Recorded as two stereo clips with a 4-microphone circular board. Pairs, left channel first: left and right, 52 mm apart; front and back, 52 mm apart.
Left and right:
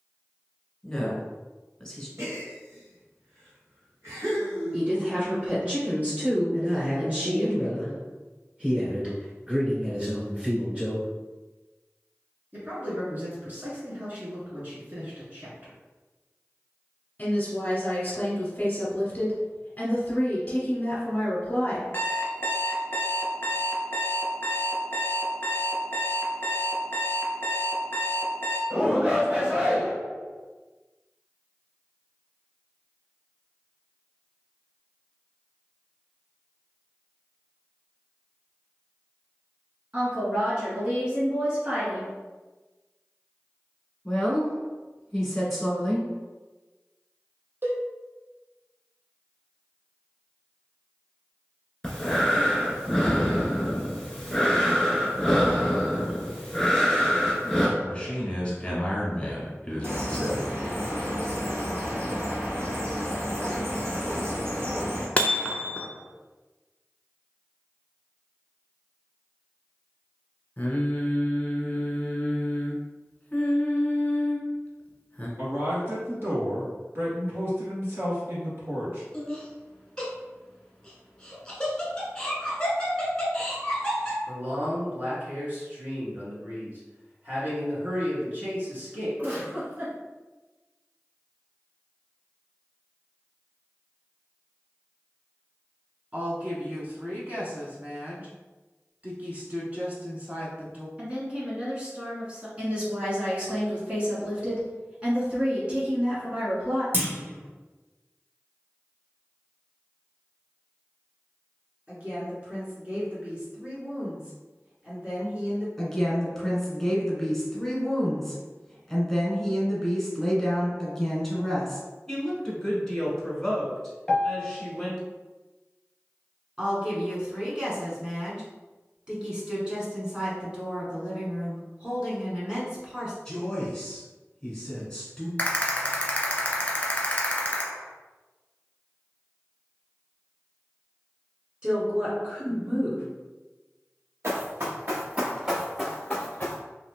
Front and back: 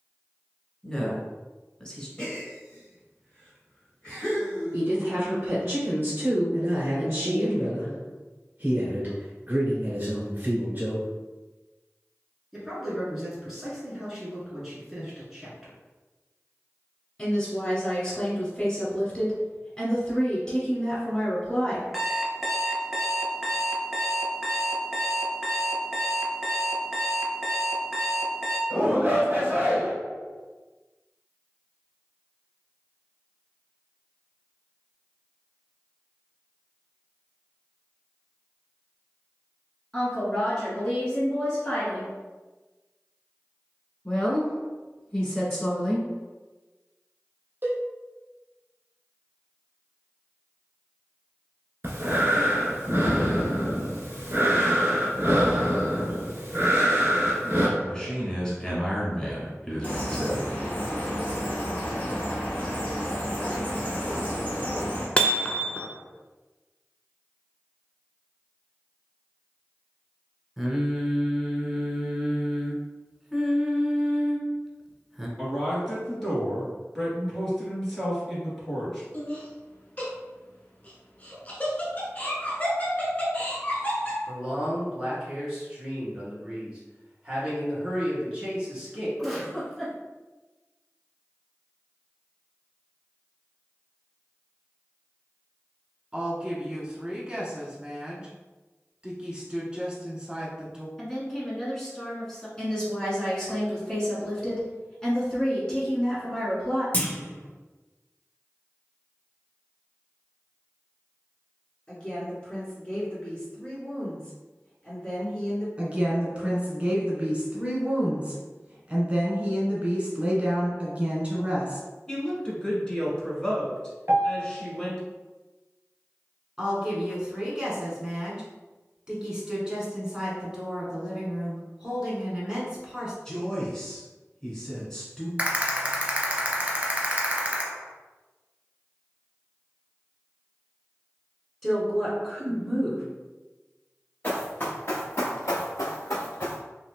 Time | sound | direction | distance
0.8 | a woman speaking | 40° left | 1.1 m
2.2 | a gasp | 70° right | 1.9 m
4.7 | a woman speaking | 140° right | 2.0 m
6.5 | a man speaking | 145° right | 2.0 m
12.5 | a man speaking | 95° right | 1.4 m
17.2 | a woman speaking | 45° left | 1.5 m
21.9 | an alarm clock | 90° left | 0.7 m
28.7 | a shout | 155° right | 1.9 m
39.9 | a woman speaking | 60° right | 1.4 m
44.0 | a woman speaking | 5° left | 1.0 m
47.6 | a cowbell | 135° right | 0.9 m
51.8 | breathing | 165° left | 1.3 m
57.8 | a man speaking | 55° left | 1.2 m
59.8 | a bird | 60° right | 1.1 m
65.2 | hammering | 45° left | 0.5 m
70.6 | singing | 100° left | 0.6 m
75.4 | a man speaking | 85° right | 1.8 m
79.1 | laughter | 25° left | 1.2 m
84.3 | a man speaking | 115° right | 1.9 m
89.2 | a giggle | 85° right | 1.3 m
96.1 | a woman speaking | 120° right | 1.2 m
101.0 | a woman speaking | 60° right | 1.1 m
102.6 | a woman speaking | 55° right | 1.5 m
106.9 | a clunk | 50° right | 1.5 m
111.9 | a woman speaking | 50° right | 1.9 m
115.8 | a woman speaking | 170° left | 1.1 m
122.1 | a woman speaking | 25° left | 1.1 m
124.1 | a piano | 175° left | 0.8 m
126.6 | a woman speaking | 130° right | 1.3 m
133.2 | a man speaking | 45° left | 1.6 m
135.4 | a rattle | 135° left | 0.8 m
141.6 | a woman speaking | 85° right | 1.5 m
144.2 | running footsteps | 55° right | 1.5 m